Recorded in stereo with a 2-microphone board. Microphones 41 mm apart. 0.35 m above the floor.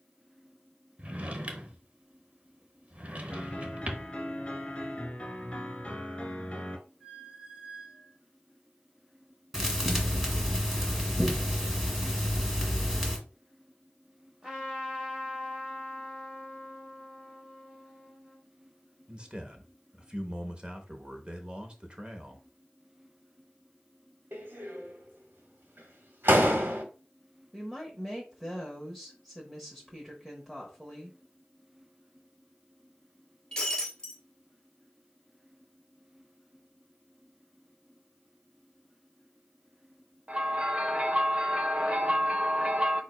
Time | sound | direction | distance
1.0 | a drawer | 30° right (ahead or behind) | 0.8 m
3.3 | a piano | 25° left (ahead or behind) | 1.0 m
7.0 | a squeak | 30° right (ahead or behind) | 1.0 m
9.5 | a thud | 10° right (ahead or behind) | 1.9 m
14.4 | a trumpet | 15° right (ahead or behind) | 1.8 m
19.1 | a man speaking | 20° right (ahead or behind) | 0.8 m
24.3 | a door slam | 60° right (ahead or behind) | 1.1 m
27.5 | a woman speaking | centre (ahead or behind) | 1.1 m
33.5 | breaking glass | 15° left (ahead or behind) | 1.3 m
40.3 | a bell | 25° right (ahead or behind) | 0.6 m